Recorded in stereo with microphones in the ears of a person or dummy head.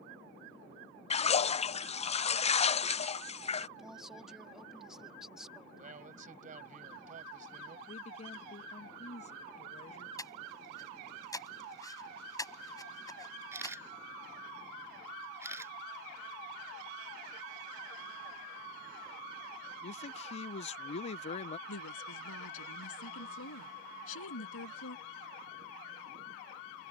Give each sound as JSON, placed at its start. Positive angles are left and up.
{"t": 1.1, "sound": "a splash", "side_deg": 40}
{"t": 3.8, "sound": "a man speaking", "side_deg": -5}
{"t": 5.8, "sound": "a man speaking", "side_deg": -50}
{"t": 7.9, "sound": "a woman speaking", "side_deg": 40}
{"t": 10.2, "sound": "breathing", "side_deg": 25}
{"t": 13.5, "sound": "a camera shutter", "side_deg": -20}
{"t": 19.8, "sound": "a man speaking", "side_deg": 40}
{"t": 21.7, "sound": "a woman speaking", "side_deg": 80}